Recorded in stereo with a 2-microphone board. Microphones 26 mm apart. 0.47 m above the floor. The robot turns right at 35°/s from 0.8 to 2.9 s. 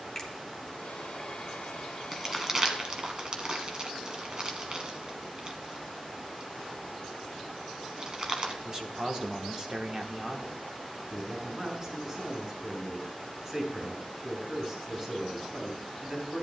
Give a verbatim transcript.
Mercer paused a moment, staring at me oddly. Okay, now perhaps the silence period, sacred to a curse or so, but, and then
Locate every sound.
0.1 s a finger snap: 25° left (ahead or behind), 2 m
2.1 s crumpling: 10° right (ahead or behind), 1.4 m; by 8.5 s 35° right (ahead or behind), 1.4 m
8.6 s a man speaking: 25° right (ahead or behind), 1.2 m
11.1 s a man speaking: 25° right (ahead or behind), 5 m